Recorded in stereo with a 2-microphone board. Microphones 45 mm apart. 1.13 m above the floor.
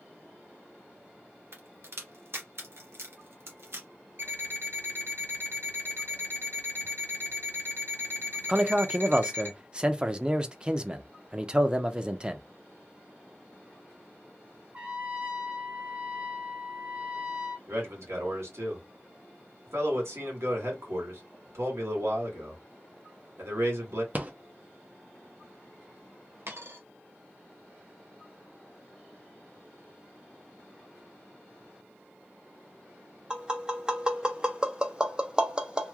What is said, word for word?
Connachar, King of Ulster, sent for his nearest kinsmen, and he told them of his intent. The regiment's got orders too. The fellow who'd seen him go to headquarters told me a little while ago. And the raising blit.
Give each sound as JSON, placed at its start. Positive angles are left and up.
{"t": 1.5, "sound": "a crack", "side_deg": -65, "distance_m": 1.0}
{"t": 4.2, "sound": "an alarm clock", "side_deg": -80, "distance_m": 2.0}
{"t": 8.5, "sound": "a man speaking", "side_deg": -20, "distance_m": 0.5}
{"t": 14.7, "sound": "a trumpet", "side_deg": -30, "distance_m": 1.5}
{"t": 17.7, "sound": "a man speaking", "side_deg": -80, "distance_m": 1.9}
{"t": 24.1, "sound": "a rattle", "side_deg": -40, "distance_m": 0.6}
{"t": 26.5, "sound": "a dropped coin", "side_deg": -60, "distance_m": 0.9}
{"t": 33.3, "sound": "tapping", "side_deg": -20, "distance_m": 0.5}